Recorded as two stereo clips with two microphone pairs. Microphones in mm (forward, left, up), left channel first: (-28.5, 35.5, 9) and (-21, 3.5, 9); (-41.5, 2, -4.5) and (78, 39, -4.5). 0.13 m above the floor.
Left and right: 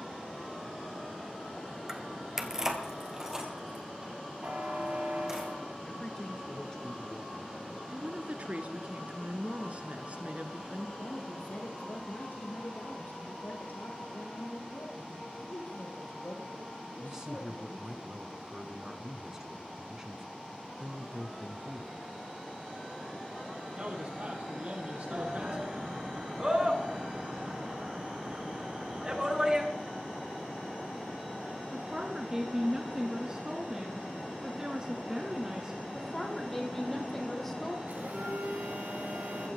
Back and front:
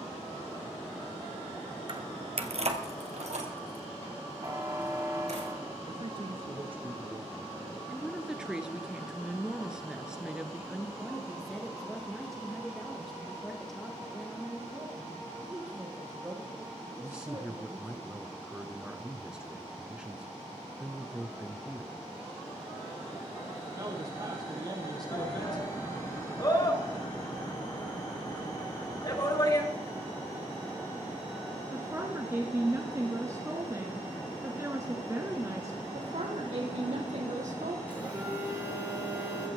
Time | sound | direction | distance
1.9 | keys jangling | 5° right | 1.2 m
4.4 | a buzzer | 50° right | 10 m
5.9 | a man speaking | 40° left | 1.8 m
7.9 | a woman speaking | 60° right | 1.5 m
11.0 | a woman speaking | 110° left | 5.5 m
15.4 | a man speaking | 85° left | 4.5 m
17.0 | a man speaking | 50° right | 1.5 m
23.8 | a man speaking | 40° right | 4 m
25.1 | a shout | 125° right | 2 m
31.7 | a woman speaking | 30° right | 1.7 m
35.9 | a woman speaking | 20° left | 5 m
37.9 | a phone buzzing | 55° right | 9.5 m